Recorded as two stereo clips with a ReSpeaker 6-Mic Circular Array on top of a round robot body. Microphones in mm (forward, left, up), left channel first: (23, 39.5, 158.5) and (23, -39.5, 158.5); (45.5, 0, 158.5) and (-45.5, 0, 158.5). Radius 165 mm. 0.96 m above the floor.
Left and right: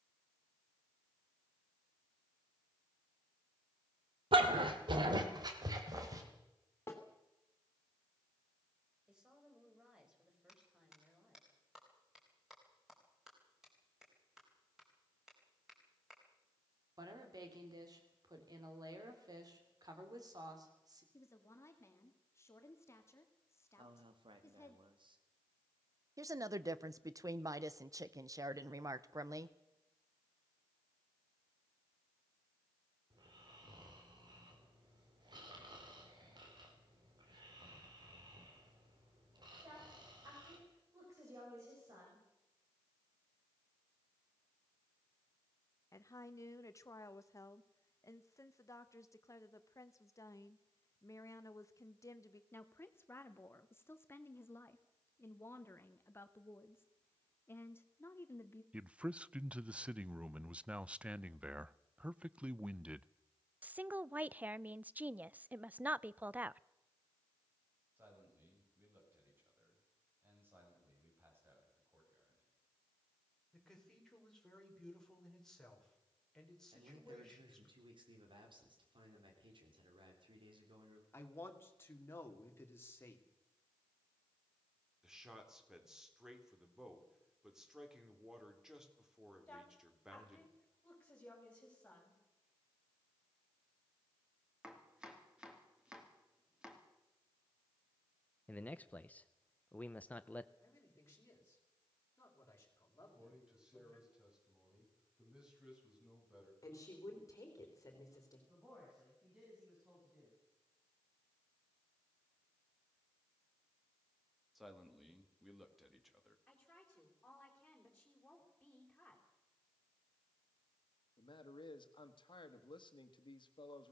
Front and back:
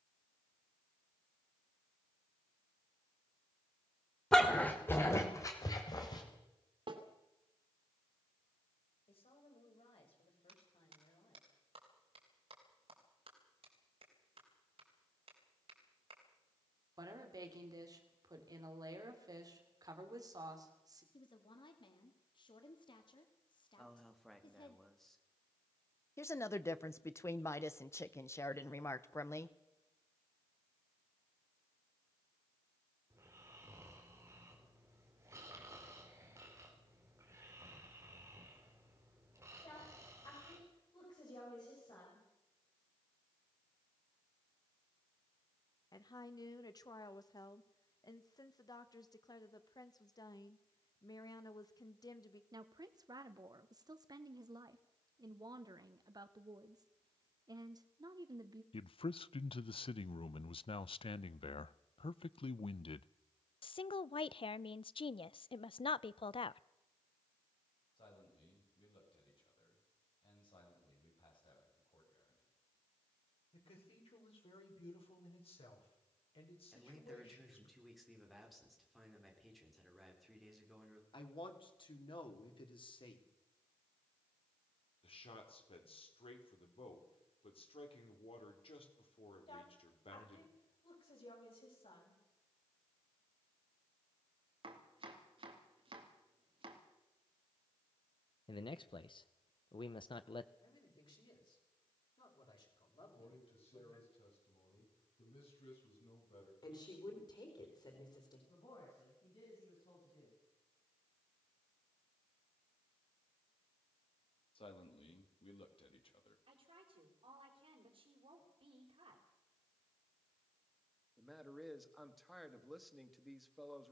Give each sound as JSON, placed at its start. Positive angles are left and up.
{"t": 4.3, "sound": "a dog barking", "azimuth_deg": -85, "distance_m": 1.7}
{"t": 6.9, "sound": "a snare drum", "azimuth_deg": 155, "distance_m": 2.5}
{"t": 9.1, "sound": "a woman speaking", "azimuth_deg": -10, "distance_m": 5.5}
{"t": 10.5, "sound": "a clap", "azimuth_deg": -175, "distance_m": 4.0}
{"t": 17.0, "sound": "a woman speaking", "azimuth_deg": -130, "distance_m": 3.0}
{"t": 21.1, "sound": "a woman speaking", "azimuth_deg": 35, "distance_m": 2.0}
{"t": 23.8, "sound": "a man speaking", "azimuth_deg": -85, "distance_m": 2.0}
{"t": 26.2, "sound": "a woman speaking", "azimuth_deg": -55, "distance_m": 1.0}
{"t": 33.1, "sound": "snoring", "azimuth_deg": -120, "distance_m": 4.0}
{"t": 39.6, "sound": "a woman speaking", "azimuth_deg": -40, "distance_m": 7.5}
{"t": 45.9, "sound": "a woman speaking", "azimuth_deg": 45, "distance_m": 1.6}
{"t": 52.5, "sound": "a woman speaking", "azimuth_deg": 145, "distance_m": 1.1}
{"t": 58.7, "sound": "a man speaking", "azimuth_deg": -15, "distance_m": 0.6}
{"t": 63.6, "sound": "a woman speaking", "azimuth_deg": -20, "distance_m": 0.5}
{"t": 68.0, "sound": "a man speaking", "azimuth_deg": -30, "distance_m": 8.0}
{"t": 73.5, "sound": "a man speaking", "azimuth_deg": 5, "distance_m": 5.5}
{"t": 76.7, "sound": "a man speaking", "azimuth_deg": -90, "distance_m": 4.0}
{"t": 81.1, "sound": "a man speaking", "azimuth_deg": 30, "distance_m": 3.0}
{"t": 85.0, "sound": "a man speaking", "azimuth_deg": -5, "distance_m": 3.5}
{"t": 89.5, "sound": "a woman speaking", "azimuth_deg": 15, "distance_m": 8.0}
{"t": 94.6, "sound": "chopping", "azimuth_deg": -170, "distance_m": 3.0}
{"t": 98.5, "sound": "a man speaking", "azimuth_deg": 20, "distance_m": 0.8}
{"t": 100.6, "sound": "a man speaking", "azimuth_deg": 25, "distance_m": 5.0}
{"t": 103.0, "sound": "a man speaking", "azimuth_deg": -10, "distance_m": 8.5}
{"t": 106.6, "sound": "a woman speaking", "azimuth_deg": 40, "distance_m": 4.0}
{"t": 108.5, "sound": "a man speaking", "azimuth_deg": -10, "distance_m": 8.5}
{"t": 114.5, "sound": "a man speaking", "azimuth_deg": 0, "distance_m": 3.0}
{"t": 116.5, "sound": "a woman speaking", "azimuth_deg": 175, "distance_m": 4.0}
{"t": 121.2, "sound": "a man speaking", "azimuth_deg": 90, "distance_m": 1.8}